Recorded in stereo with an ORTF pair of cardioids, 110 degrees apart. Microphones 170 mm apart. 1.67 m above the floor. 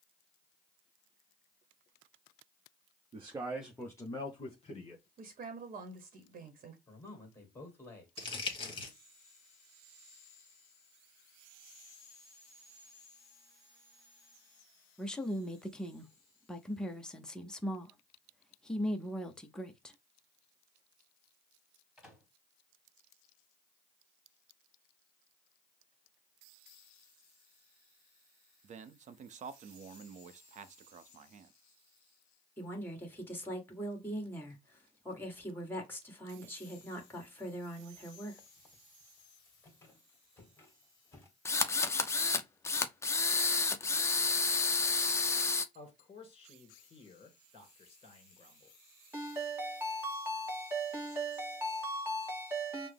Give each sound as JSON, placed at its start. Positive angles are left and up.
{"t": 3.1, "sound": "a man speaking", "azimuth_deg": -40, "distance_m": 0.7}
{"t": 5.2, "sound": "a woman speaking", "azimuth_deg": -50, "distance_m": 0.9}
{"t": 6.9, "sound": "a man speaking", "azimuth_deg": 15, "distance_m": 2.0}
{"t": 8.2, "sound": "crumpling", "azimuth_deg": 30, "distance_m": 1.6}
{"t": 15.0, "sound": "a woman speaking", "azimuth_deg": 5, "distance_m": 0.6}
{"t": 22.0, "sound": "a microwave", "azimuth_deg": 0, "distance_m": 2.0}
{"t": 28.6, "sound": "a man speaking", "azimuth_deg": -45, "distance_m": 0.6}
{"t": 32.6, "sound": "a woman speaking", "azimuth_deg": 10, "distance_m": 1.7}
{"t": 38.4, "sound": "a squeak", "azimuth_deg": 15, "distance_m": 2.0}
{"t": 41.5, "sound": "a drill", "azimuth_deg": 15, "distance_m": 0.5}
{"t": 45.8, "sound": "a man speaking", "azimuth_deg": 35, "distance_m": 2.0}
{"t": 49.1, "sound": "a ringtone", "azimuth_deg": -15, "distance_m": 1.7}